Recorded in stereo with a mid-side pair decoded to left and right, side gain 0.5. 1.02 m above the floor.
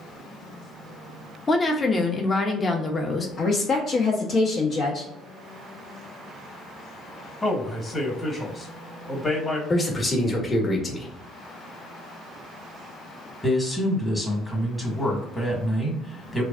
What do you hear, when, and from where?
1.5 s a woman speaking: 25° left, 0.9 m
3.4 s a woman speaking: 50° left, 0.9 m
7.4 s a man speaking: 25° left, 1.4 m
9.7 s a man speaking: 30° left, 1.2 m
13.4 s a man speaking: 15° left, 1.4 m